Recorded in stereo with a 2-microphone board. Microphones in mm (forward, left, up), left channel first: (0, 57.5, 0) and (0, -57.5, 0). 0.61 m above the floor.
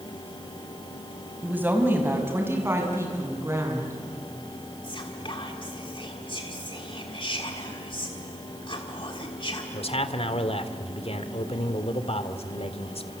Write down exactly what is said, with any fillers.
It was only about twenty-five feet from the ground. Sometimes the things you see in the shadows are more than just... There was half an hour left when he began opening the little bottles and making his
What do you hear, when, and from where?
1.4 s a woman speaking: 15° right (ahead or behind), 4 m; by 4.0 s 25° right (ahead or behind), 7.5 m
4.8 s whispering: 45° left (ahead or behind), 1.6 m
9.7 s a man speaking: 55° left (ahead or behind), 1.7 m